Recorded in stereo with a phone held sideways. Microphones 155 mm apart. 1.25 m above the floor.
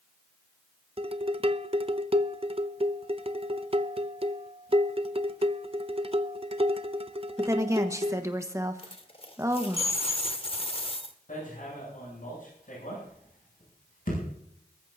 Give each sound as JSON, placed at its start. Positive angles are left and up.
{"t": 1.0, "sound": "dishes clattering", "side_deg": -40, "distance_m": 0.6}
{"t": 7.4, "sound": "a woman speaking", "side_deg": -20, "distance_m": 1.4}
{"t": 8.8, "sound": "a dropped coin", "side_deg": 35, "distance_m": 1.2}
{"t": 11.3, "sound": "hammering", "side_deg": 60, "distance_m": 8.5}